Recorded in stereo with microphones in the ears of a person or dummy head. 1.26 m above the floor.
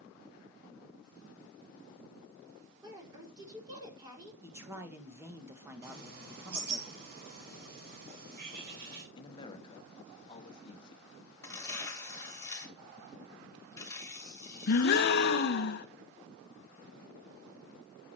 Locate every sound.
2.8 s a woman speaking: 20° right (ahead or behind), 4.5 m
4.4 s a man speaking: 15° right (ahead or behind), 1.6 m
5.8 s a bird: 55° right (ahead or behind), 6.5 m
9.2 s a man speaking: 30° left (ahead or behind), 1.3 m
11.4 s tearing paper: 15° left (ahead or behind), 2 m
14.7 s a gasp: 55° left (ahead or behind), 0.9 m